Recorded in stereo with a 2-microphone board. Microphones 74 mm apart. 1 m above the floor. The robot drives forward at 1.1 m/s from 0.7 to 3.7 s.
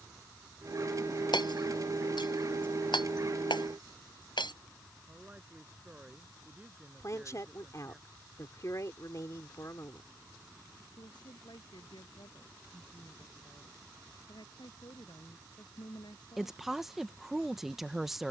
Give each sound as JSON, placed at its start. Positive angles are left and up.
{"t": 1.3, "sound": "hammering", "side_deg": 75}
{"t": 5.1, "sound": "a woman speaking", "side_deg": -20}
{"t": 7.0, "sound": "a woman speaking", "side_deg": 45}
{"t": 11.0, "sound": "a woman speaking", "side_deg": 75}
{"t": 16.4, "sound": "a woman speaking", "side_deg": -5}